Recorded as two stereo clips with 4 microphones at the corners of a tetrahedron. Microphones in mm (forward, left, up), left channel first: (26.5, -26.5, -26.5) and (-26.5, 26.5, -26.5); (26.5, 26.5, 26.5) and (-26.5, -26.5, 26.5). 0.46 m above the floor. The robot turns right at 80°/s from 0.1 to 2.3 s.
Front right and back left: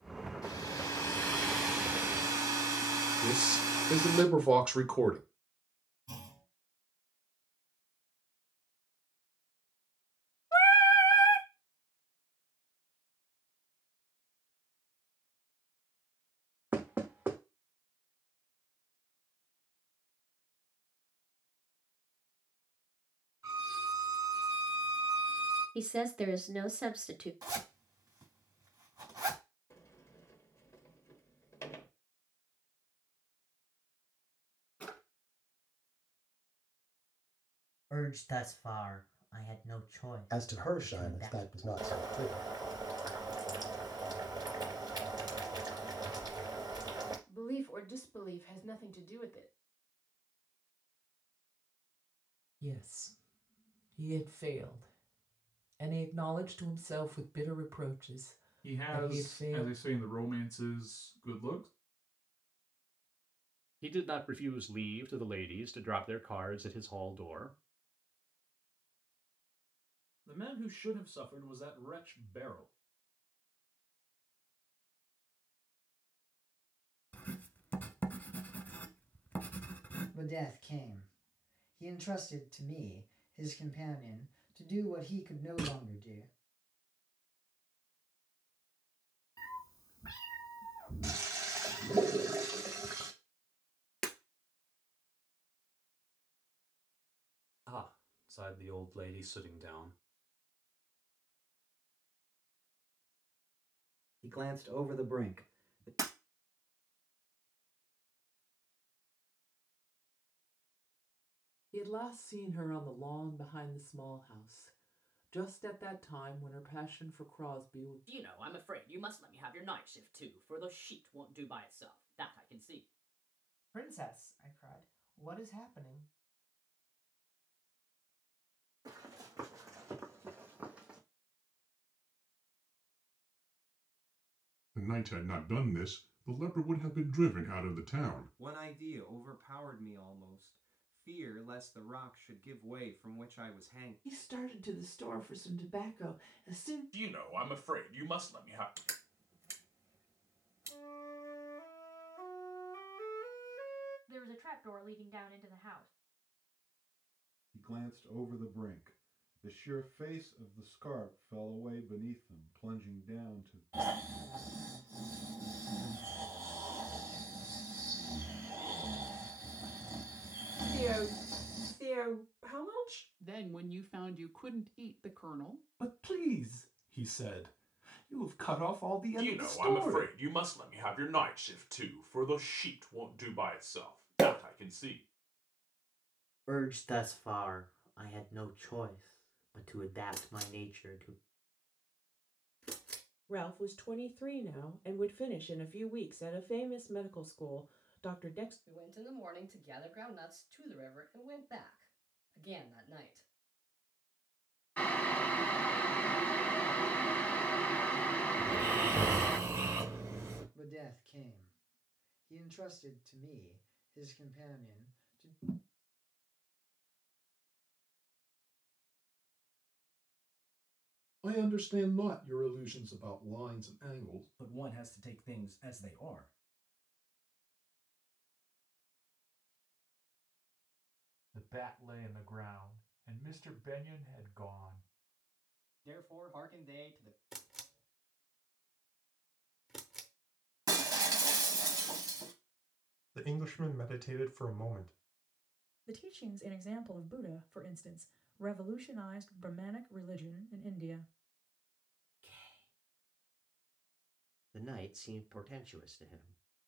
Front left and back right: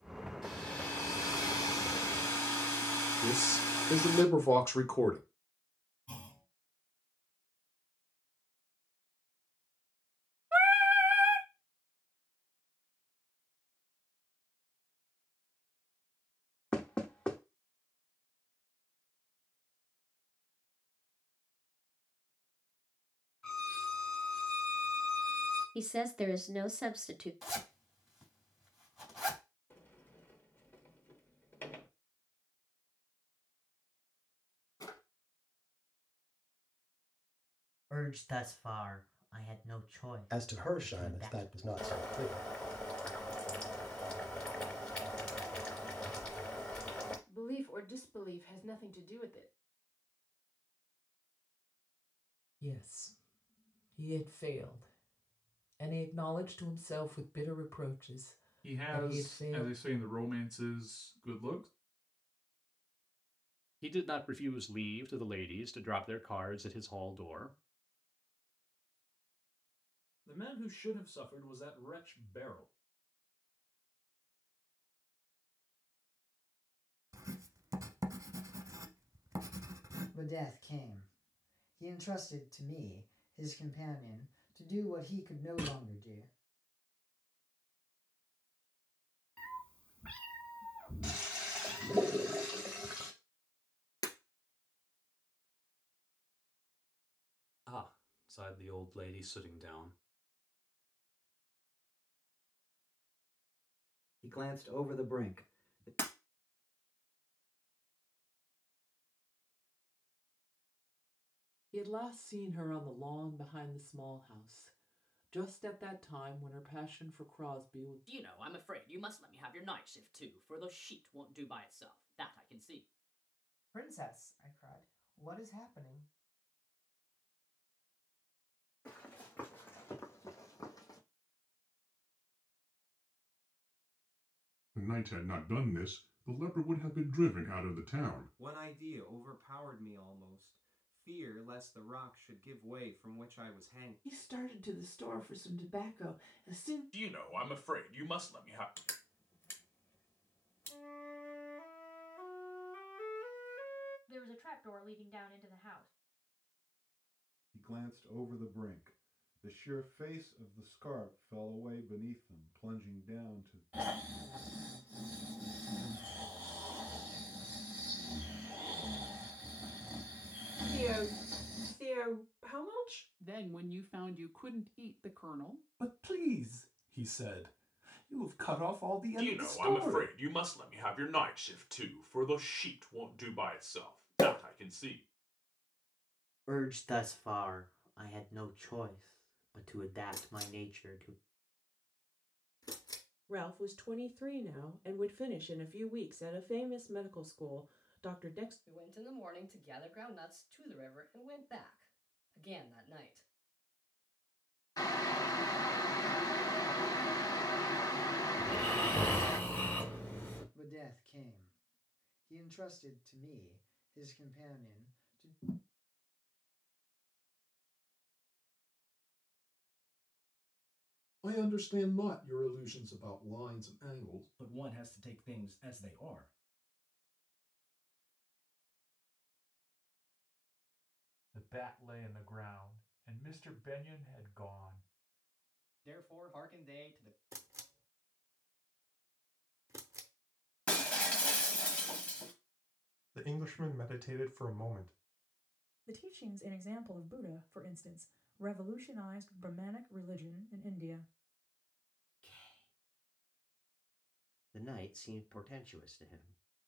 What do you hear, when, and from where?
0.4 s a hair dryer: 50° right, 2 m; by 4.2 s 100° left, 2 m
3.2 s a man speaking: 70° left, 0.9 m
6.1 s a clunk: 115° left, 2.5 m
10.5 s singing: 70° right, 0.6 m
16.7 s knocking: 105° left, 0.9 m
23.4 s a violin: 125° left, 2 m
25.8 s a woman speaking: 175° left, 0.8 m
27.4 s a zipper: 135° left, 2.5 m
29.7 s a sliding door: 10° right, 0.9 m
34.8 s a drawer: 25° left, 1.2 m
37.9 s a man speaking: 35° right, 1.9 m
40.3 s a man speaking: 45° right, 1.4 m
41.8 s boiling: 120° left, 2 m
47.3 s a woman speaking: 5° right, 1.5 m
52.6 s a woman speaking: 95° left, 1.8 m
58.6 s a man speaking: 60° right, 1.3 m
63.8 s a man speaking: 135° left, 0.7 m
70.3 s a man speaking: 80° left, 1.4 m
77.1 s writing: 105° right, 0.7 m
80.1 s a man speaking: 30° left, 2.5 m
85.6 s a splash: 150° right, 1.2 m
89.4 s a cat meowing: 25° right, 1.0 m
91.0 s a toilet flushing: 155° left, 2.5 m
94.0 s breaking glass: 35° left, 1.0 m
97.7 s a man speaking: 130° left, 1.2 m
104.2 s a man speaking: 100° left, 1.4 m
106.0 s breaking glass: 105° left, 2 m
111.7 s a woman speaking: 35° right, 0.9 m
118.1 s a man speaking: 140° left, 0.9 m
123.7 s a man speaking: 25° left, 2 m
128.8 s running footsteps: 115° left, 1.8 m; by 131.0 s 55° left, 1.2 m
134.8 s a man speaking: 150° right, 1.5 m
138.4 s a man speaking: 175° left, 1.7 m
144.1 s a woman speaking: 5° right, 1.2 m
146.9 s a man speaking: 130° left, 1.6 m
148.8 s crushing: 95° left, 1.1 m
150.7 s a flute: 20° right, 0.8 m
154.1 s a woman speaking: 120° left, 2.5 m
157.5 s a man speaking: 175° left, 2.0 m
163.7 s snoring: 160° left, 2 m
170.7 s a woman speaking: 160° left, 1.8 m
173.2 s a woman speaking: 165° right, 0.7 m
175.8 s a man speaking: 100° right, 1.0 m
179.2 s a man speaking: 145° left, 1.6 m
184.2 s a pop: 50° left, 1.0 m
186.5 s a man speaking: 20° right, 1.1 m
190.1 s a camera shutter: 30° left, 1.7 m
193.3 s a woman speaking: 80° right, 0.9 m
198.7 s a man speaking: 125° left, 2.5 m
204.8 s boiling: 20° left, 0.8 m
208.4 s snoring: 100° left, 1.0 m
210.6 s a man speaking: 90° left, 1.2 m
215.4 s a thud: 55° left, 1.3 m
221.2 s a man speaking: 70° left, 1.2 m
224.4 s a man speaking: 30° right, 1.9 m
231.3 s a man speaking: 115° left, 2.5 m
235.8 s a man speaking: 125° left, 2.5 m
237.3 s a camera shutter: 145° right, 0.7 m
240.7 s breaking glass: 115° left, 1.1 m
243.2 s a man speaking: 140° right, 1.3 m
245.9 s a woman speaking: 150° right, 1.0 m
252.2 s whispering: 105° left, 1.1 m
254.5 s a man speaking: 80° left, 0.9 m